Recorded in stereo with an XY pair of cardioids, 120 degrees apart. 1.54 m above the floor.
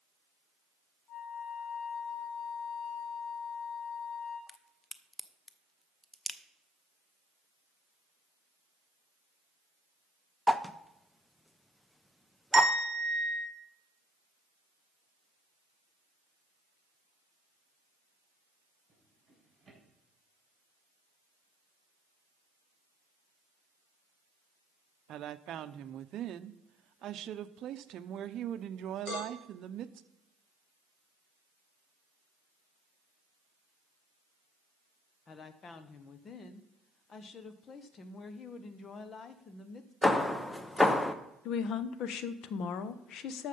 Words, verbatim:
Had I found him within, I should have placed him where he would enjoy life in the midst. Had I found him within, I should have placed him where he would enjoy life in the midst. Do we hunt or shoot tomorrow? She said.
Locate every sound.
1.1 s a flute: 40° left, 3.5 m
4.5 s a crack: 10° left, 0.7 m
10.5 s a whoosh: 5° left, 0.7 m
12.5 s a bell: 25° right, 1.9 m
18.9 s a drawer: 25° right, 6 m
25.1 s a woman speaking: 60° right, 0.7 m
29.1 s a cowbell: 40° left, 4.5 m
35.3 s a woman speaking: 45° left, 1.1 m
40.0 s hammering: 20° left, 0.9 m
41.5 s a woman speaking: 65° left, 0.9 m